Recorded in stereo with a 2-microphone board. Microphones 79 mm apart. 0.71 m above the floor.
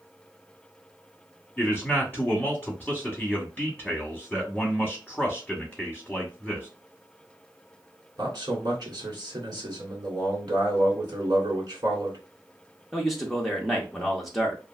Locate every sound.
1.6 s a man speaking: 15° left (ahead or behind), 0.8 m
8.2 s a man speaking: 65° right (ahead or behind), 1.6 m
12.9 s a man speaking: centre (ahead or behind), 0.6 m